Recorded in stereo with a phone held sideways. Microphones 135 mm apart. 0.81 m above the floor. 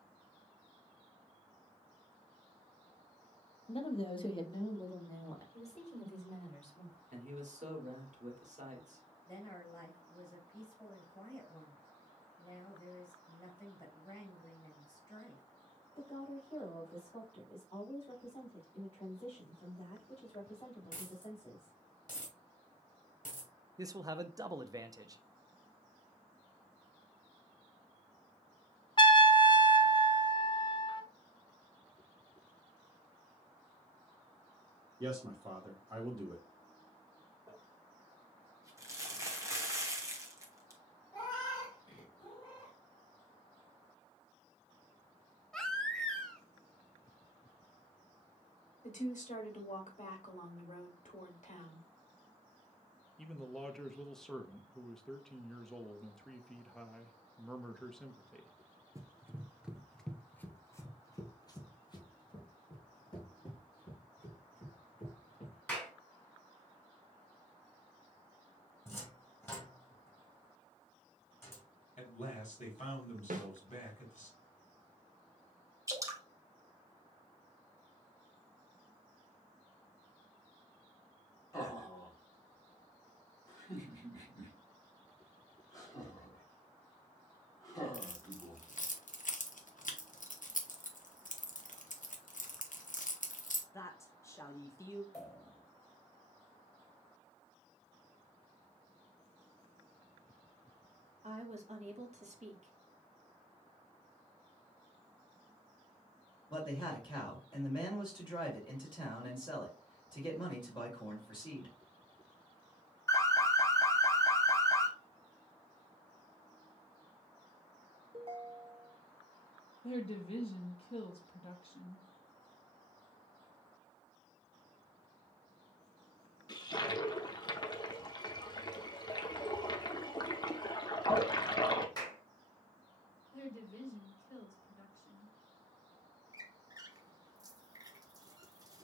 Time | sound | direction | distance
3.7 | a woman speaking | 45° left (ahead or behind) | 0.8 m
5.5 | a woman speaking | 55° left (ahead or behind) | 3 m
7.1 | a man speaking | 60° right (ahead or behind) | 1.9 m
9.3 | a woman speaking | 30° left (ahead or behind) | 3 m
15.9 | a woman speaking | 50° left (ahead or behind) | 3.5 m
20.9 | a dropped coin | 75° left (ahead or behind) | 2.5 m
23.8 | a man speaking | 25° right (ahead or behind) | 0.6 m
29.0 | a trumpet | 35° left (ahead or behind) | 0.6 m
35.0 | a man speaking | 30° right (ahead or behind) | 1.2 m
37.5 | crumpling | 25° right (ahead or behind) | 1.2 m
41.1 | a cat meowing | 30° left (ahead or behind) | 1.7 m
45.5 | a baby crying | 5° left (ahead or behind) | 0.9 m
48.8 | a woman speaking | 65° left (ahead or behind) | 2 m
53.2 | a man speaking | 5° left (ahead or behind) | 0.8 m
59.0 | running footsteps | 25° right (ahead or behind) | 0.9 m
65.7 | a clap | 10° left (ahead or behind) | 2 m
68.8 | a cupboard door | 15° left (ahead or behind) | 2 m
72.0 | a man speaking | 65° left (ahead or behind) | 3 m
73.3 | a snare drum | 80° right | 1.3 m
75.9 | dripping | 25° right (ahead or behind) | 1.0 m
81.5 | laughter | 30° left (ahead or behind) | 2.5 m
87.9 | keys jangling | 70° left (ahead or behind) | 0.9 m
93.7 | a woman speaking | 20° left (ahead or behind) | 0.6 m
95.1 | a pop | 25° left (ahead or behind) | 2.5 m
101.2 | a woman speaking | 55° right (ahead or behind) | 1.5 m
106.5 | a man speaking | 35° left (ahead or behind) | 2 m
113.1 | an alarm | 25° left (ahead or behind) | 0.7 m
118.1 | a ringtone | 40° right (ahead or behind) | 1.1 m
119.8 | a woman speaking | 45° left (ahead or behind) | 0.8 m
126.5 | a toilet flushing | 30° left (ahead or behind) | 0.7 m
132.0 | a clap | 30° left (ahead or behind) | 1.7 m
133.3 | a woman speaking | 20° left (ahead or behind) | 3 m
136.3 | a squeak | 30° right (ahead or behind) | 0.6 m